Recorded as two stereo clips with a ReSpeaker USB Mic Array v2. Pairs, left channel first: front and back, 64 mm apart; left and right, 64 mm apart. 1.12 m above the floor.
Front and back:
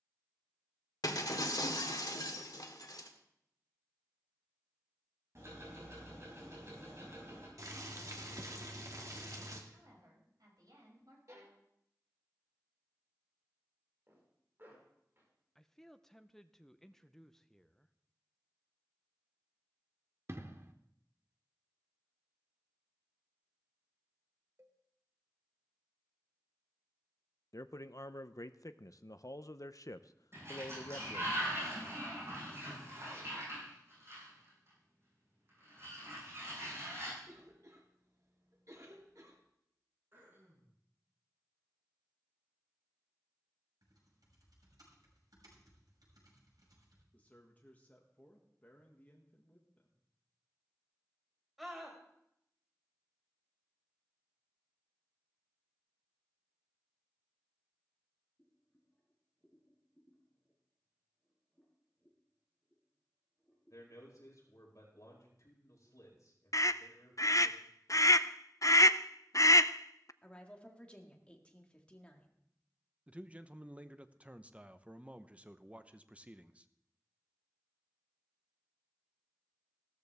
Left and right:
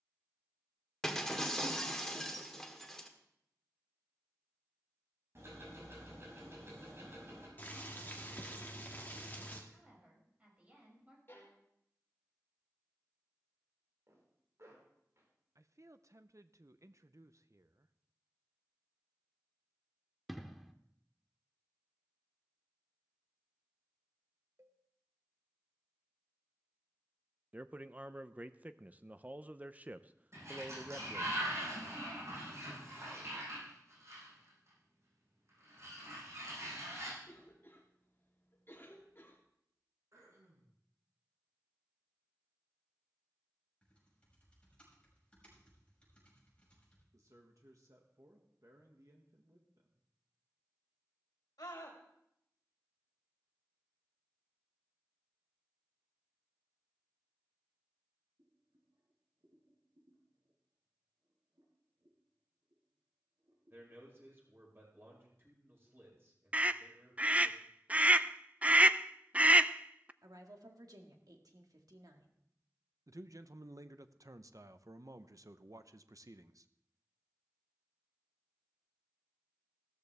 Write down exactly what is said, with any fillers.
However, at the end, Mark. I feel tempted to introduce here. They're putting armor of great thickness in the hulls of their ships below the wreckage. The servitors set forth, bearing the infant with them. Ah! Their noses were but longitudinal slits in the thinner position. Arrival from Virginia, eighteen fifty-nine. The two gentlemen lingered at the turnstile for a moment or so to watch his proceedings.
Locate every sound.
1.0 s breaking glass: 10° left, 1.4 m
5.3 s ticking: 135° right, 6 m
7.6 s boiling: 150° left, 2.0 m
9.7 s a woman speaking: 160° right, 6.5 m
11.3 s a violin: 145° left, 5 m
14.1 s a zipper: 125° right, 5 m
15.6 s a man speaking: 80° right, 0.7 m
20.3 s an explosion: straight behind, 0.8 m
24.6 s a cowbell: 130° right, 1.3 m
27.5 s a man speaking: 25° right, 0.5 m
30.3 s a sliding door: 130° right, 8.5 m
37.2 s a cough: 145° left, 3 m
40.1 s throat clearing: 125° right, 6 m
43.8 s typing on a keyboard: 165° left, 6 m
47.1 s a man speaking: 65° right, 1.7 m
51.6 s a scream: 100° left, 2.5 m
58.4 s boiling: 85° right, 5 m
63.7 s a man speaking: 35° right, 5.5 m
66.5 s a scream: 25° right, 0.5 m
70.2 s a woman speaking: 75° right, 1.9 m
73.1 s a man speaking: 110° right, 0.7 m